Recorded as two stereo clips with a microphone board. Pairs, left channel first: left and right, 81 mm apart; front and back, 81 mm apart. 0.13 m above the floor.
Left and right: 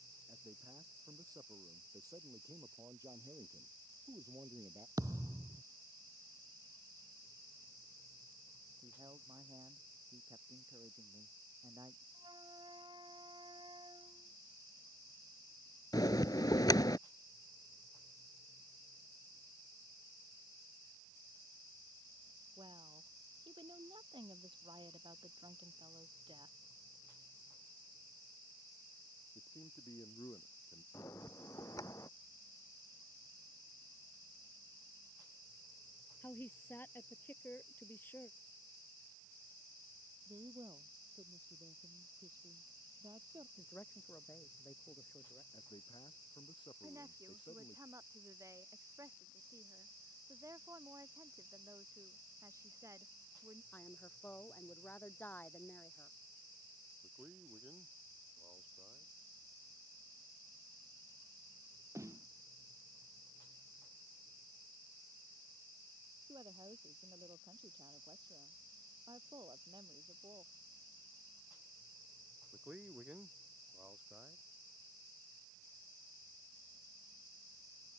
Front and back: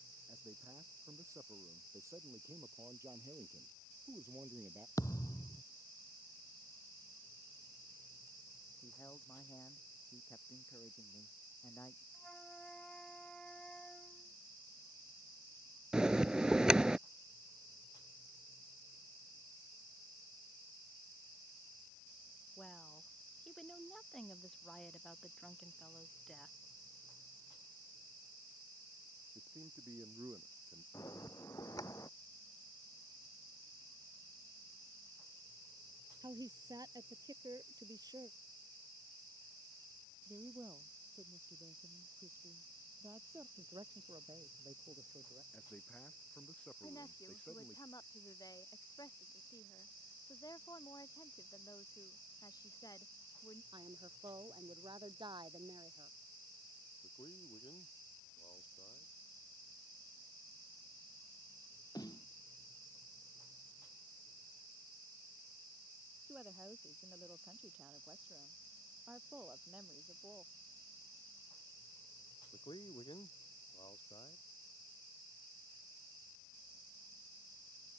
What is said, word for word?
As they passed from the supper room, they suddenly came upon John Harrington, who was wandering about. He held my hand, he kept encouraging me, and I... Well, he would know nothing of this riot about the drunken fellow's death. It seemed to be in ruinous and... How he sat at the kicker, to be sure. Very well, said Mister Duncan crisply. That's up. His directions were obeyed, and they pulled a short direct. As they passed from the supper room, nephew, they suddenly... who had come up to Vevey expressly to see her, was therefore more attentive than those who, as she said, were... I am her foe, and would rather die than marry her. Quickly, Wigan. All sides. Two other houses in the little country town of Westerham are full of memories of Wolfe. Quickly, Wigan. All sides.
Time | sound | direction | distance
0.3 | a man speaking | 130° right | ?
5.0 | a thud | 50° right | ?
8.8 | a man speaking | 60° right | ?
12.1 | a flute | 80° right | ?
15.9 | a bell | 100° left | ?
22.6 | a woman speaking | 85° right | ?
29.4 | a man speaking | 125° left | ?
30.9 | a bell | 45° left | ?
36.2 | a woman speaking | 150° left | ?
40.3 | a woman speaking | 125° right | ?
43.6 | a man speaking | 155° left | ?
45.5 | a man speaking | 75° left | ?
46.8 | a woman speaking | 40° right | ?
53.7 | a woman speaking | 155° left | ?
57.0 | a man speaking | 15° right | ?
62.0 | a snare drum | 40° right | ?
66.3 | a woman speaking | 110° right | ?
72.5 | a man speaking | 15° right | ?